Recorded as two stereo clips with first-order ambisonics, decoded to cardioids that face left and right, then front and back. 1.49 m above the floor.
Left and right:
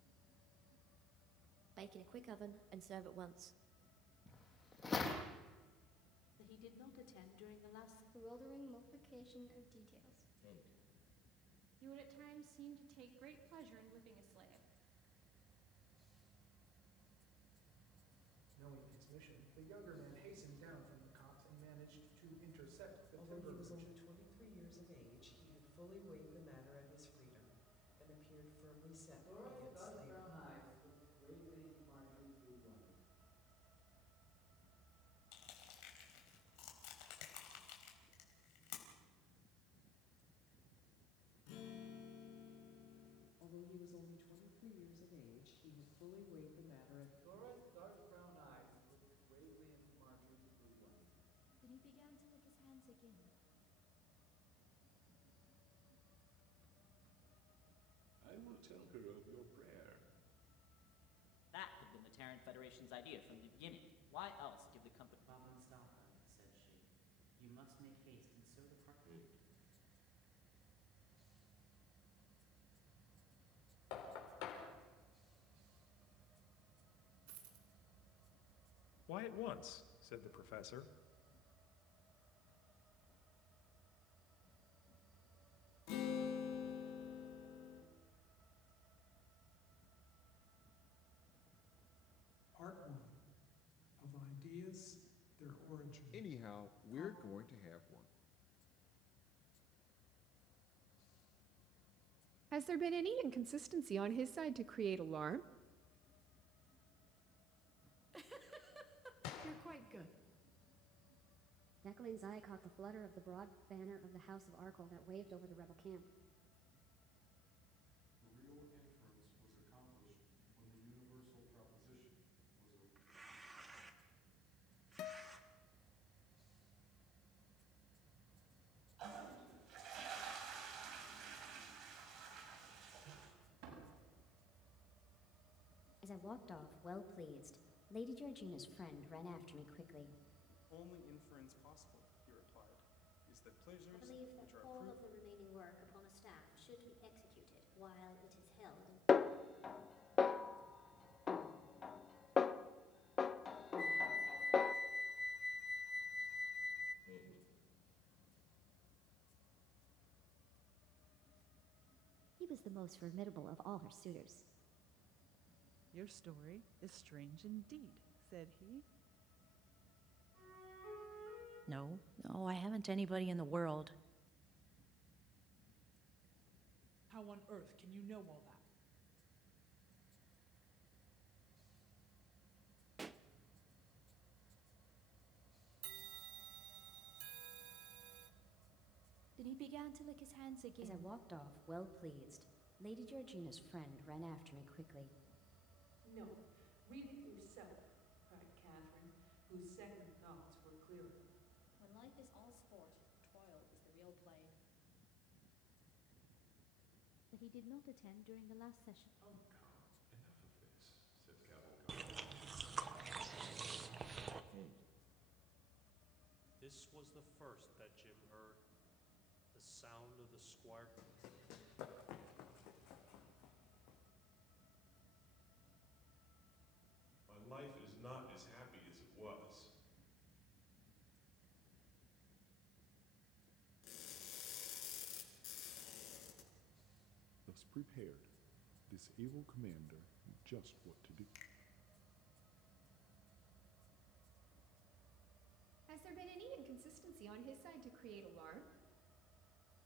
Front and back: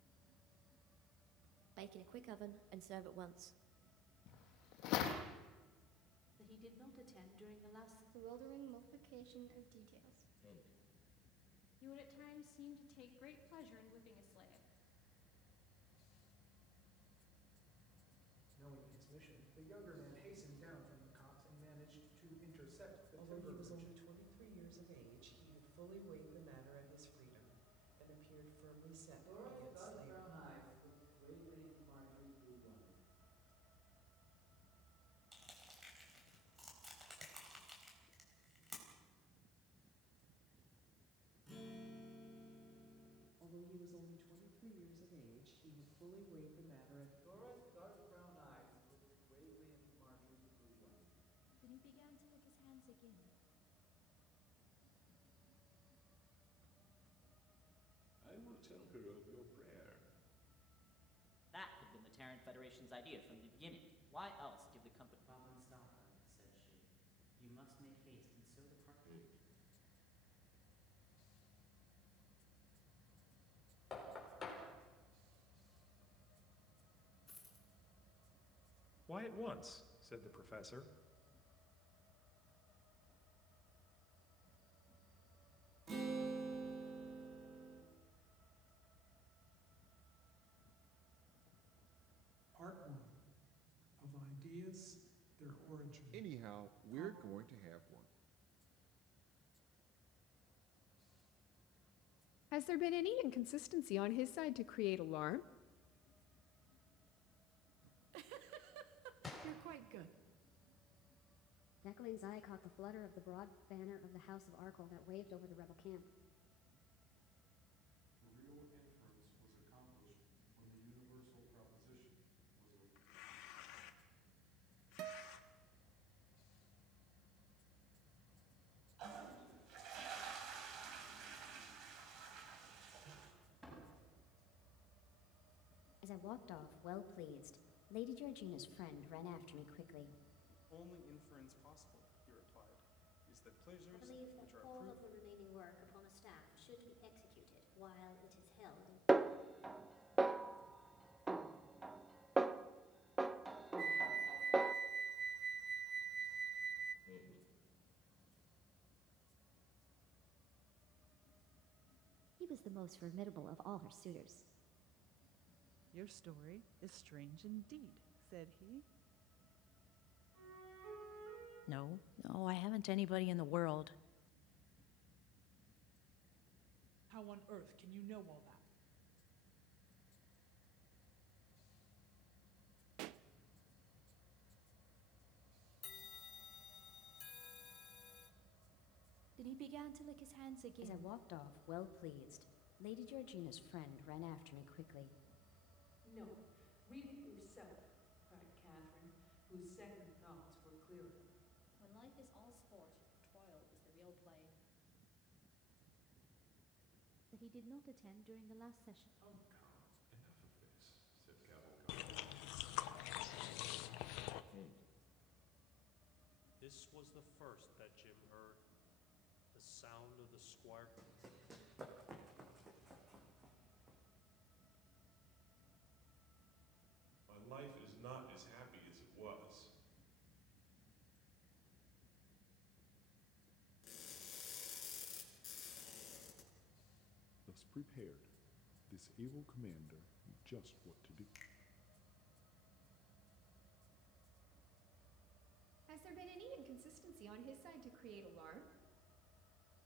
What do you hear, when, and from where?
1.8 s a woman speaking: 150° right, 1.8 m; by 3.6 s 140° right, 1.0 m
4.3 s footsteps: 20° left, 3 m
6.4 s a woman speaking: 85° left, 3.5 m
8.1 s a woman speaking: 175° left, 3 m
10.4 s a man speaking: 80° left, 5.5 m
11.8 s a woman speaking: 45° right, 3 m
18.6 s a man speaking: 105° right, 6 m
23.2 s a woman speaking: 165° left, 5.5 m
29.2 s a man speaking: straight behind, 7.5 m
35.3 s crushing: 95° left, 4 m
41.5 s a guitar: 95° left, 4 m
43.4 s a woman speaking: 115° left, 2.5 m
47.2 s a man speaking: 100° right, 8 m
51.6 s a woman speaking: 30° left, 3 m
58.2 s a man speaking: 100° right, 4 m
61.5 s a man speaking: 85° left, 2 m
65.3 s a man speaking: 100° right, 4.5 m
69.0 s a man speaking: 145° right, 4 m
73.9 s knocking: 75° left, 4.5 m
77.3 s a dropped coin: 85° right, 5.5 m
79.1 s a man speaking: 85° left, 1.7 m
85.9 s a guitar: 115° left, 4 m
92.5 s a man speaking: 125° left, 4 m
96.1 s a man speaking: 145° left, 0.8 m
102.5 s a woman speaking: 25° right, 0.5 m
107.8 s a giggle: 175° right, 1.5 m
109.2 s a gunshot: 85° left, 4 m
111.8 s a woman speaking: 30° right, 1.3 m
118.2 s a man speaking: 165° right, 8.5 m
123.0 s tearing paper: 10° right, 1.7 m
125.0 s a guitar: 140° left, 1.1 m
129.0 s a toilet flushing: 140° right, 4 m
133.6 s a door slam: 95° right, 7 m
136.0 s a woman speaking: 20° left, 2 m
140.5 s a man speaking: 60° left, 2.5 m
143.9 s a woman speaking: 40° left, 4 m
149.1 s a snare drum: 110° left, 0.6 m
153.8 s a flute: 145° left, 0.8 m
157.1 s a man speaking: 55° left, 6 m
162.4 s a woman speaking: 135° right, 0.7 m
165.9 s a woman speaking: 140° right, 0.6 m
170.3 s a flute: 150° right, 9 m
171.7 s a woman speaking: 10° right, 0.5 m
177.1 s a woman speaking: 155° right, 1.7 m
183.0 s a pop: 165° right, 0.6 m
185.8 s a bell: 65° right, 1.5 m
189.4 s a woman speaking: 135° right, 1.3 m
190.8 s a woman speaking: 5° right, 1.7 m
196.0 s a woman speaking: 80° right, 5 m
201.8 s a woman speaking: 70° left, 3 m
207.3 s a woman speaking: 100° left, 0.8 m
209.2 s a man speaking: 155° right, 4.5 m
211.9 s chewing: 15° right, 1.1 m
214.5 s a man speaking: 45° right, 1.6 m
216.6 s a man speaking: straight ahead, 1.9 m
221.0 s running footsteps: 105° left, 3 m
227.3 s a man speaking: straight behind, 6 m
233.8 s crushing: 60° left, 5.5 m
237.5 s a man speaking: 70° right, 0.7 m
241.3 s a finger snap: 65° left, 2.5 m
245.9 s a woman speaking: 135° right, 2.5 m